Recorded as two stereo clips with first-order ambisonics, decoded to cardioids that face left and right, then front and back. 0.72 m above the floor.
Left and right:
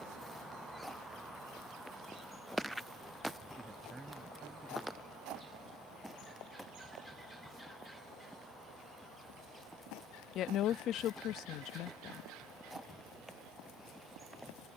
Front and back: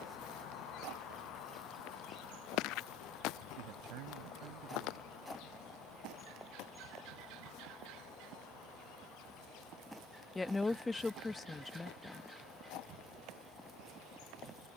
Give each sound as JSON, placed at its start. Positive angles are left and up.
{"t": 3.6, "sound": "a man speaking", "azimuth_deg": -175}
{"t": 10.3, "sound": "a woman speaking", "azimuth_deg": 75}